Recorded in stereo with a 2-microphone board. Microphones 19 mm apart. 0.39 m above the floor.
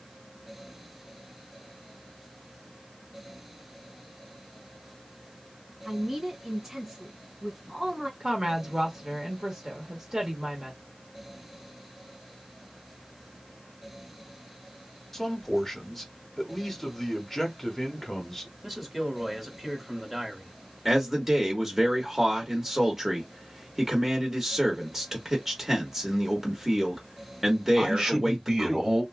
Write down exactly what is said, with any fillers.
I need it intensely, with all my comrades. Rossiter and Bristow have studied my method. Some portions, at least of the objective incomes. Missus Gilroy has appeared from the diary. As the day was very hot and sultry, he commanded his servants to pitch tents in the open field, and there await the cool.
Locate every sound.
5.8 s a woman speaking: 15° right (ahead or behind), 1.7 m
8.2 s a woman speaking: 20° right (ahead or behind), 1.0 m
15.1 s a man speaking: 15° left (ahead or behind), 1.2 m
18.6 s a man speaking: 5° right (ahead or behind), 1.4 m
20.9 s a man speaking: 15° right (ahead or behind), 1.0 m
27.8 s a man speaking: 40° right (ahead or behind), 1.6 m